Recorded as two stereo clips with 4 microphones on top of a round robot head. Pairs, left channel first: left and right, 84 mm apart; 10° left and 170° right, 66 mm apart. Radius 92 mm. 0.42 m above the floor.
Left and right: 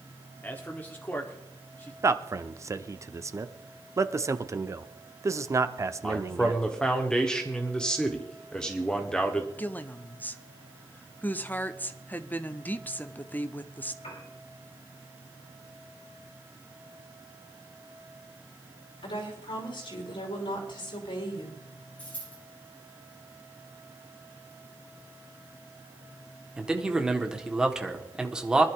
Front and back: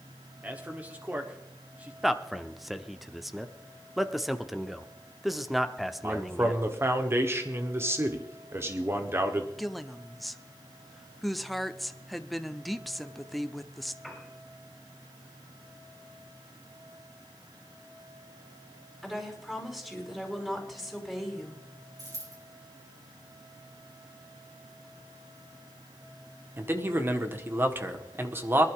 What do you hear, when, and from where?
0.4 s a man speaking: 145° left, 1.4 m
2.0 s a man speaking: 85° right, 0.9 m
6.0 s a man speaking: 165° left, 1.5 m
9.6 s a woman speaking: 100° left, 0.8 m
14.0 s a piano: 100° left, 4.5 m
19.0 s a woman speaking: 105° left, 5 m
22.0 s a dropped coin: 160° left, 4.5 m
26.6 s a man speaking: 165° right, 1.6 m